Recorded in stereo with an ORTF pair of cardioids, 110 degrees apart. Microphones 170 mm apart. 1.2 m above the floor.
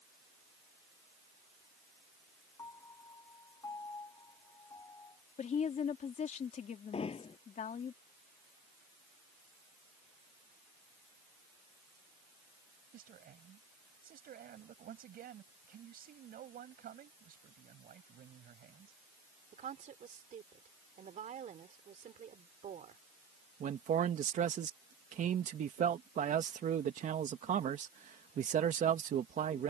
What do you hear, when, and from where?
2.6 s a piano: 20° left
5.4 s a woman speaking: 45° left
6.9 s hammering: 35° left
12.9 s a man speaking: 55° right
19.5 s a woman speaking: 45° right
23.6 s a man speaking: 45° right